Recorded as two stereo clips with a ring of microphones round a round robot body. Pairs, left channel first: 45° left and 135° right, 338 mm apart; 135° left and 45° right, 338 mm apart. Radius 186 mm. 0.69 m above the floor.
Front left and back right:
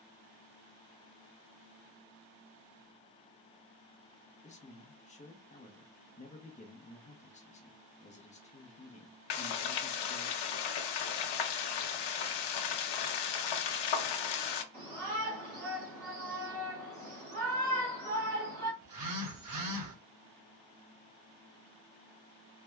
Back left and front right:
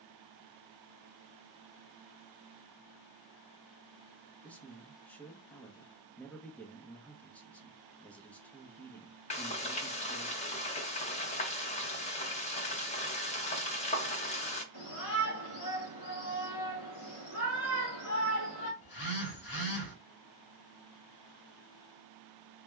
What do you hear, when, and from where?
4.4 s a man speaking: 55° left, 0.9 m
9.3 s frying: 65° left, 0.6 m
14.7 s a shout: straight behind, 3 m
18.8 s a phone buzzing: 170° right, 2.5 m